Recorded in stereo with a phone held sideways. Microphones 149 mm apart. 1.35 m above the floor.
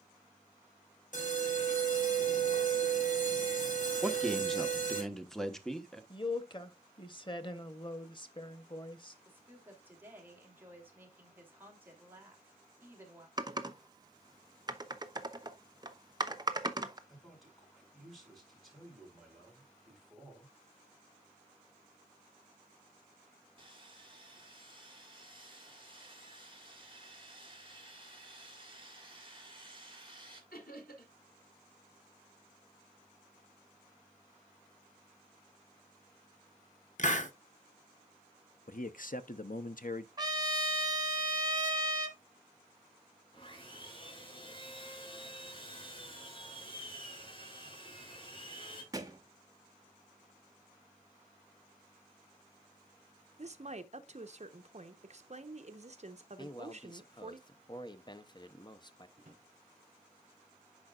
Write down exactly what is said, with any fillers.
What game's up? Demanded Fledgeby. Yulka, he said in a low, despairing voice. The spook of today enjoys making his haunted laugh, even while... I thought it quite useless to tell you of my love before. But he accepted the momentary... This might, up to a certain point, explain the existence of an ocean... Meanwhile, be supposed the Bori benefited most by...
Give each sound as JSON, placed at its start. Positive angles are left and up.
{"t": 1.1, "sound": "an alarm", "side_deg": 60, "distance_m": 4.0}
{"t": 4.0, "sound": "a man speaking", "side_deg": 5, "distance_m": 1.1}
{"t": 6.1, "sound": "a woman speaking", "side_deg": 35, "distance_m": 1.0}
{"t": 9.2, "sound": "a woman speaking", "side_deg": -15, "distance_m": 3.0}
{"t": 13.4, "sound": "typing on a keyboard", "side_deg": -25, "distance_m": 0.7}
{"t": 17.1, "sound": "a man speaking", "side_deg": 0, "distance_m": 4.5}
{"t": 23.6, "sound": "sawing", "side_deg": -35, "distance_m": 1.6}
{"t": 30.5, "sound": "laughter", "side_deg": 75, "distance_m": 3.0}
{"t": 37.0, "sound": "a hiss", "side_deg": 55, "distance_m": 0.9}
{"t": 38.7, "sound": "a man speaking", "side_deg": 65, "distance_m": 0.6}
{"t": 40.2, "sound": "a trumpet", "side_deg": -25, "distance_m": 1.5}
{"t": 43.3, "sound": "sawing", "side_deg": 35, "distance_m": 3.0}
{"t": 48.9, "sound": "a thud", "side_deg": -25, "distance_m": 0.8}
{"t": 53.4, "sound": "a woman speaking", "side_deg": -50, "distance_m": 0.8}
{"t": 56.4, "sound": "a man speaking", "side_deg": 30, "distance_m": 0.7}
{"t": 59.2, "sound": "a drawer", "side_deg": -50, "distance_m": 3.0}